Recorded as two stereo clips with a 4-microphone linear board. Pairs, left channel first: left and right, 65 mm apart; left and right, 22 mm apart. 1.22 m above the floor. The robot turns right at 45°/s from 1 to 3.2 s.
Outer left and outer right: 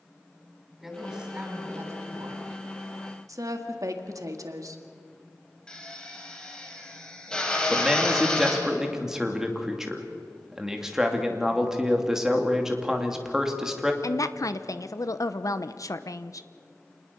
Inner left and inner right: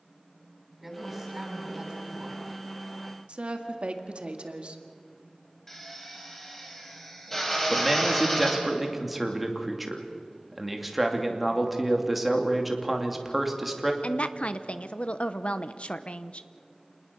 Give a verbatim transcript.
Serve with baked potatoes. But man is a desperately conservative creature, and the extravagant novelty of this outrage upon his purse distress... And that kind of thing is a little overwhelming at short range.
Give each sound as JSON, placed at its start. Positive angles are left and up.
{"t": 0.8, "sound": "a woman speaking", "azimuth_deg": -175, "distance_m": 7.5}
{"t": 3.3, "sound": "a woman speaking", "side_deg": -60, "distance_m": 1.8}
{"t": 5.7, "sound": "a drill", "side_deg": 10, "distance_m": 3.5}
{"t": 7.7, "sound": "a man speaking", "side_deg": -10, "distance_m": 2.5}
{"t": 14.0, "sound": "a woman speaking", "side_deg": 60, "distance_m": 0.9}